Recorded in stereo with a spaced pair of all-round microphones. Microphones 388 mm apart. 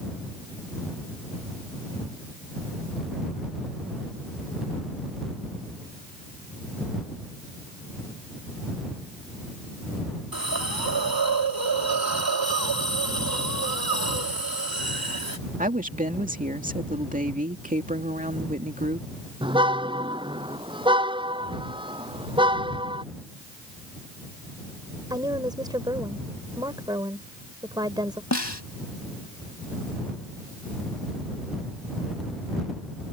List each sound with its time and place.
10.3 s a hiss: 65° right (ahead or behind)
15.6 s a woman speaking: 20° right (ahead or behind)
19.4 s a car horn: 10° right (ahead or behind)
25.1 s a woman speaking: 10° right (ahead or behind)
28.3 s a snare drum: 45° left (ahead or behind)